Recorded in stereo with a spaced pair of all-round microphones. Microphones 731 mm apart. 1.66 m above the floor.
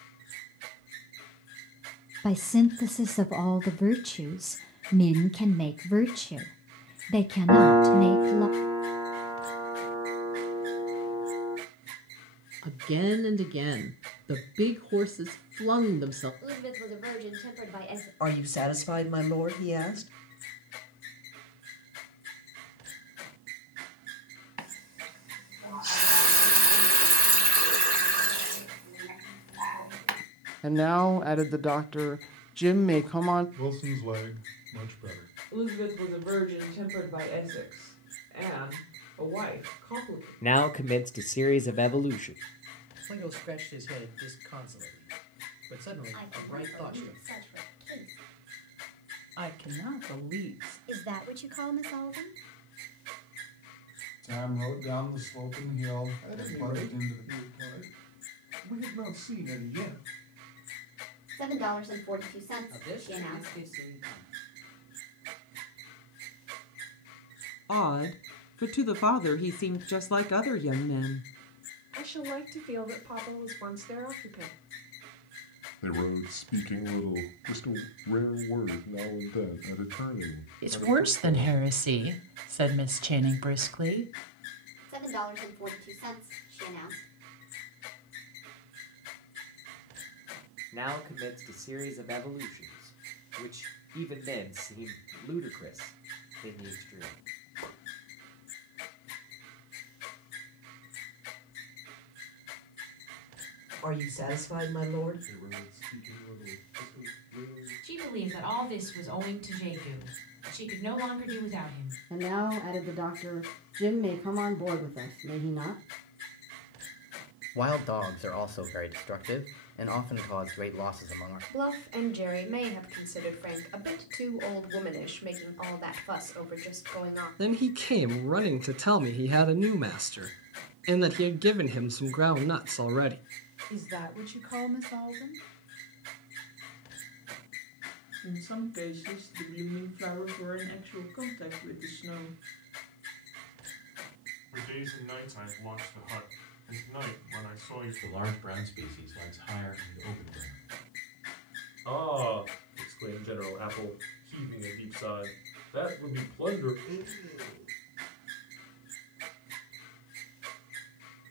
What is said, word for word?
By synthesis of all the virtues, men can make virtue. They cannot make love. Again and again, the big horses flung themselves. Elizabeth was a virgin tempered by... Are you satisfied, my lord? He asked. And now, added the doctor, Jim may come on... Wilson's leg, much better. Elizabeth was a virgin tempered by Essex. Anne, a wife, complicated. Now commenced a series of evolution. Slingo scratched his head disconsolately, but suddenly a bright thought struck him. I cannot believe... Is that what you call Miss Alden? Sam rode down the sloping hill and plunged into the blue card. We have not seen any yet. Seven dollars and forty-two cents, she announced. Odd, for to the father he seemed just like other young men. I shall like to feel that Papa was once their occupant. They rode speaking little, just a rare word now and then at a turning. It's worse than heresy, said Miss Channing briskly. Seven dollars and forty-two cents, she announced. Now commenced a series of evolutions, which even then seemed ludicrous in the extreme. Are you satisfied, my lord? She believed that all this was owing to Jacob. She could no longer do without him. And now, added the doctor, Jim may come on board with us, may he not? Wild dogs are also very destructive, and often cause great losses among our... Bluff and Jerry may have considered Frank a bit too old womanish, making all that fuss over just going off. Then he came running to tell me he had a new master, and that he had given him some ground nuts already. Is that what you call Miss Alden? In some cases, the blooming flowers were in actual contact with the snow. For days and nights I have watched the hut. And tonight, when I saw you... The large brown species likes higher and open ground. Ah, exclaimed General Apple, heaving a deep sigh. That would be plunder.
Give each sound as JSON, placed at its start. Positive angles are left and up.
{"t": 2.2, "sound": "a woman speaking", "side_deg": 0, "distance_m": 0.6}
{"t": 7.5, "sound": "a piano", "side_deg": -65, "distance_m": 3.0}
{"t": 12.6, "sound": "a woman speaking", "side_deg": -20, "distance_m": 0.6}
{"t": 16.4, "sound": "a woman speaking", "side_deg": -80, "distance_m": 3.0}
{"t": 18.2, "sound": "a woman speaking", "side_deg": 50, "distance_m": 1.4}
{"t": 24.6, "sound": "a running tap", "side_deg": -30, "distance_m": 1.2}
{"t": 30.6, "sound": "a man speaking", "side_deg": 0, "distance_m": 0.7}
{"t": 33.6, "sound": "a man speaking", "side_deg": -55, "distance_m": 1.8}
{"t": 35.5, "sound": "a woman speaking", "side_deg": -85, "distance_m": 2.5}
{"t": 40.4, "sound": "a man speaking", "side_deg": 10, "distance_m": 0.8}
{"t": 43.1, "sound": "a man speaking", "side_deg": -55, "distance_m": 2.5}
{"t": 46.1, "sound": "a woman speaking", "side_deg": -65, "distance_m": 4.5}
{"t": 49.4, "sound": "a woman speaking", "side_deg": -45, "distance_m": 1.8}
{"t": 50.9, "sound": "a woman speaking", "side_deg": -55, "distance_m": 1.0}
{"t": 54.2, "sound": "a man speaking", "side_deg": 5, "distance_m": 4.0}
{"t": 56.2, "sound": "a man speaking", "side_deg": -50, "distance_m": 2.5}
{"t": 61.4, "sound": "a woman speaking", "side_deg": -85, "distance_m": 6.0}
{"t": 62.7, "sound": "a man speaking", "side_deg": -80, "distance_m": 6.0}
{"t": 67.7, "sound": "a woman speaking", "side_deg": 25, "distance_m": 0.5}
{"t": 71.9, "sound": "a woman speaking", "side_deg": -65, "distance_m": 2.0}
{"t": 75.8, "sound": "a man speaking", "side_deg": 45, "distance_m": 1.1}
{"t": 80.6, "sound": "a woman speaking", "side_deg": -40, "distance_m": 1.0}
{"t": 84.9, "sound": "a woman speaking", "side_deg": -70, "distance_m": 4.5}
{"t": 90.7, "sound": "a man speaking", "side_deg": -5, "distance_m": 2.0}
{"t": 97.6, "sound": "a pop", "side_deg": -85, "distance_m": 7.0}
{"t": 103.8, "sound": "a woman speaking", "side_deg": -90, "distance_m": 7.0}
{"t": 105.3, "sound": "a man speaking", "side_deg": -70, "distance_m": 5.0}
{"t": 107.8, "sound": "a woman speaking", "side_deg": -70, "distance_m": 6.0}
{"t": 112.1, "sound": "a man speaking", "side_deg": -5, "distance_m": 1.9}
{"t": 117.5, "sound": "a man speaking", "side_deg": 60, "distance_m": 1.1}
{"t": 121.5, "sound": "a woman speaking", "side_deg": -80, "distance_m": 3.0}
{"t": 127.4, "sound": "a man speaking", "side_deg": -20, "distance_m": 0.7}
{"t": 133.7, "sound": "a woman speaking", "side_deg": -65, "distance_m": 2.0}
{"t": 138.2, "sound": "a woman speaking", "side_deg": 20, "distance_m": 4.5}
{"t": 144.5, "sound": "a man speaking", "side_deg": -85, "distance_m": 7.0}
{"t": 148.0, "sound": "a man speaking", "side_deg": -40, "distance_m": 4.0}
{"t": 151.8, "sound": "a man speaking", "side_deg": -65, "distance_m": 4.5}
{"t": 156.8, "sound": "a blender", "side_deg": -35, "distance_m": 3.5}